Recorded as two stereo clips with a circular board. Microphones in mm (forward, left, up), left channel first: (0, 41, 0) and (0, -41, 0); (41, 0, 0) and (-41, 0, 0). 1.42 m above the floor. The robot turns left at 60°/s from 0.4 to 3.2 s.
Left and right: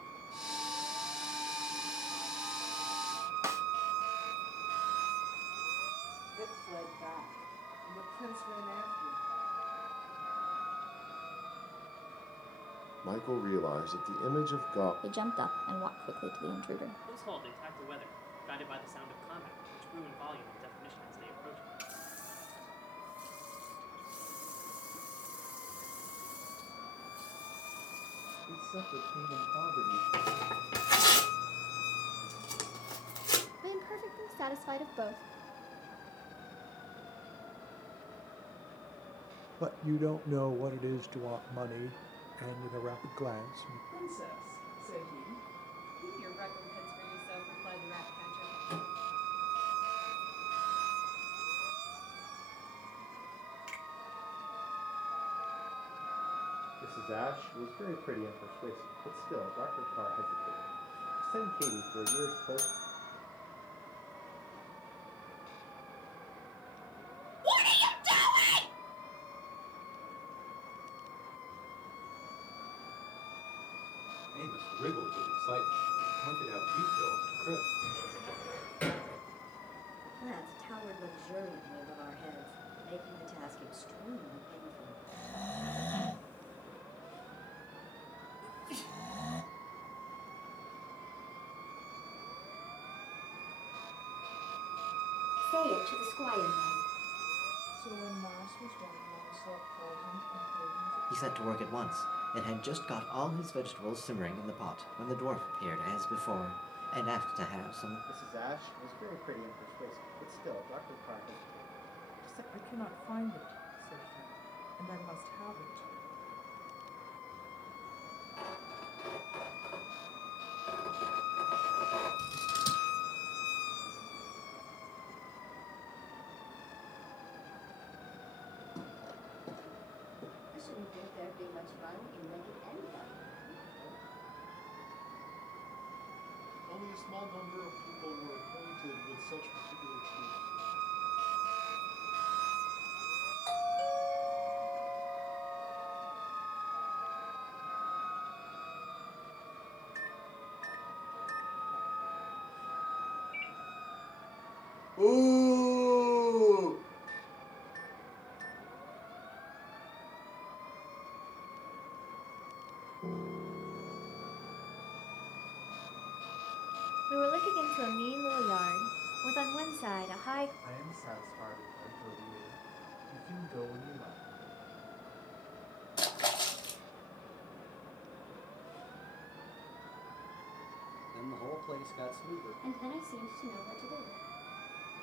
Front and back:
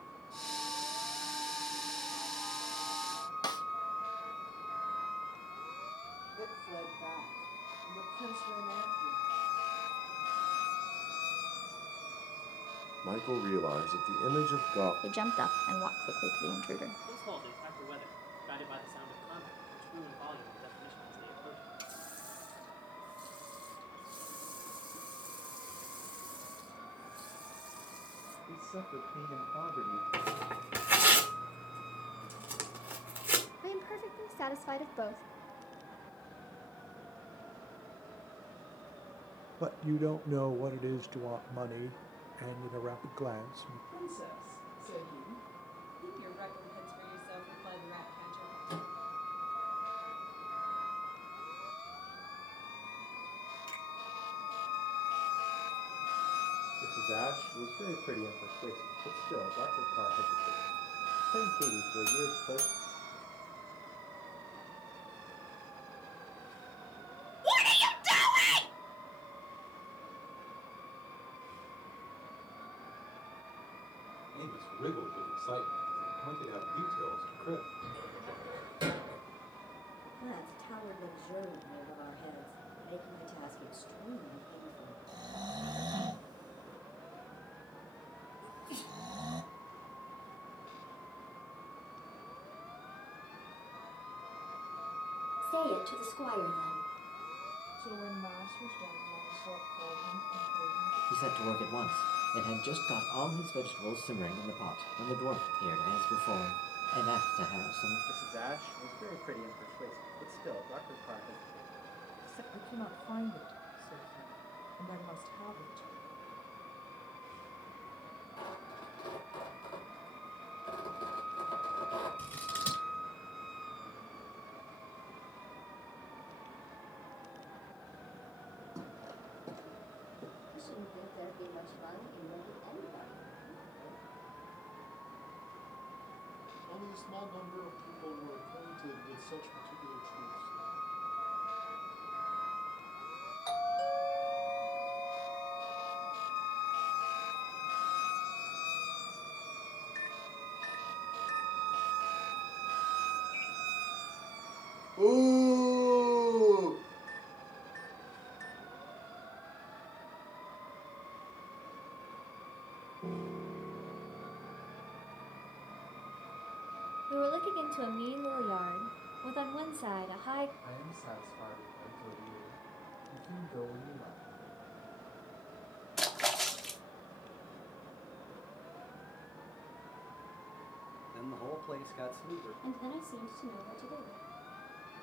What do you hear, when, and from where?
3.4 s a snare drum: 35° right, 1.0 m
6.4 s a woman speaking: 25° right, 4 m
13.0 s a man speaking: 125° left, 0.8 m
15.0 s a woman speaking: 85° right, 0.6 m
17.1 s a man speaking: straight behind, 2.5 m
21.8 s a running tap: 160° right, 1.7 m
28.5 s a man speaking: 65° left, 1.2 m
30.1 s tearing paper: 115° left, 2.0 m
33.6 s a woman speaking: 50° right, 0.7 m
39.6 s a man speaking: 135° right, 0.6 m
43.9 s a woman speaking: 30° left, 2.5 m
46.0 s a woman speaking: 155° left, 2.5 m
48.7 s a microwave: 30° left, 3.5 m
53.7 s a finger snap: 10° right, 5 m
56.8 s a man speaking: 30° right, 1.4 m
61.6 s a buzzer: 125° left, 1.7 m
67.4 s a shout: 95° right, 2.0 m
74.3 s a man speaking: 20° right, 5.5 m
77.8 s a cupboard door: 160° left, 2.5 m
80.0 s a woman speaking: 5° right, 3 m
85.1 s snoring: 155° left, 1.2 m
88.4 s a sneeze: 5° right, 4 m
95.4 s a woman speaking: 15° right, 4.5 m
97.8 s a woman speaking: 75° left, 2 m
101.1 s a man speaking: 5° left, 1.6 m
108.1 s a man speaking: 120° right, 1.9 m
112.5 s a woman speaking: 25° left, 1.4 m
118.4 s tearing paper: 10° left, 4.5 m
122.2 s scissors: 65° left, 2.5 m
128.8 s footsteps: 135° left, 4 m; by 130.4 s 130° left, 3 m
130.5 s a woman speaking: 15° left, 5 m
136.7 s a man speaking: 15° right, 2.5 m
143.4 s a doorbell: 35° left, 3 m
149.9 s a microwave: 45° right, 0.8 m
153.3 s a microwave: 175° left, 2 m
155.0 s a shout: 145° left, 1.9 m
157.1 s a microwave: 55° left, 1.0 m
163.0 s a piano: 110° right, 1.7 m
167.1 s a woman speaking: 160° left, 1.1 m
170.6 s a man speaking: 25° right, 5 m
176.0 s a splash: 85° left, 1.6 m
181.1 s a man speaking: 70° left, 1.6 m
182.6 s a woman speaking: 10° right, 3.5 m